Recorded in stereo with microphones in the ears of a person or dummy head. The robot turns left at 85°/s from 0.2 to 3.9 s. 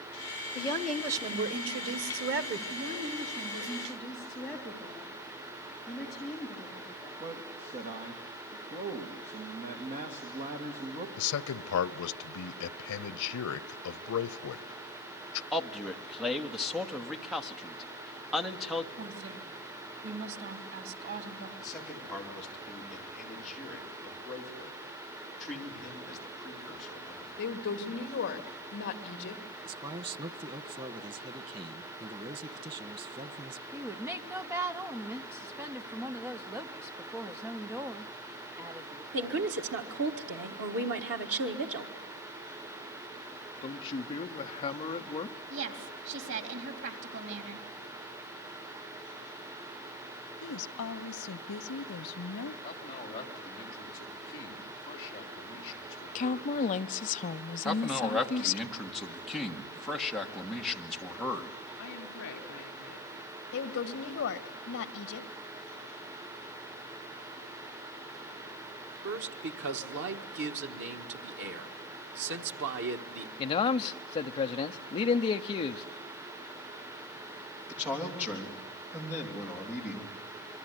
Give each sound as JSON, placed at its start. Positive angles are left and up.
{"t": 0.6, "sound": "a woman speaking", "azimuth_deg": 35, "distance_m": 1.0}
{"t": 2.7, "sound": "a woman speaking", "azimuth_deg": -80, "distance_m": 3.0}
{"t": 7.2, "sound": "a man speaking", "side_deg": -45, "distance_m": 1.9}
{"t": 11.2, "sound": "a man speaking", "side_deg": 80, "distance_m": 0.9}
{"t": 15.5, "sound": "a man speaking", "side_deg": 0, "distance_m": 1.0}
{"t": 19.0, "sound": "a woman speaking", "side_deg": -65, "distance_m": 3.0}
{"t": 21.6, "sound": "a man speaking", "side_deg": 0, "distance_m": 4.0}
{"t": 27.4, "sound": "a woman speaking", "side_deg": 50, "distance_m": 2.0}
{"t": 29.6, "sound": "a man speaking", "side_deg": -30, "distance_m": 1.1}
{"t": 33.7, "sound": "a woman speaking", "side_deg": -15, "distance_m": 0.8}
{"t": 39.1, "sound": "a woman speaking", "side_deg": -70, "distance_m": 1.5}
{"t": 43.6, "sound": "a man speaking", "side_deg": 25, "distance_m": 0.9}
{"t": 45.5, "sound": "a woman speaking", "side_deg": -70, "distance_m": 3.5}
{"t": 50.4, "sound": "a woman speaking", "side_deg": 85, "distance_m": 1.0}
{"t": 52.6, "sound": "a man speaking", "side_deg": 25, "distance_m": 3.5}
{"t": 56.1, "sound": "a woman speaking", "side_deg": 40, "distance_m": 0.6}
{"t": 57.6, "sound": "a man speaking", "side_deg": 0, "distance_m": 1.3}
{"t": 61.8, "sound": "a woman speaking", "side_deg": 70, "distance_m": 3.0}
{"t": 63.5, "sound": "a woman speaking", "side_deg": 60, "distance_m": 1.7}
{"t": 69.0, "sound": "a man speaking", "side_deg": -65, "distance_m": 1.5}
{"t": 73.4, "sound": "a man speaking", "side_deg": 25, "distance_m": 0.6}
{"t": 77.7, "sound": "a man speaking", "side_deg": -10, "distance_m": 3.0}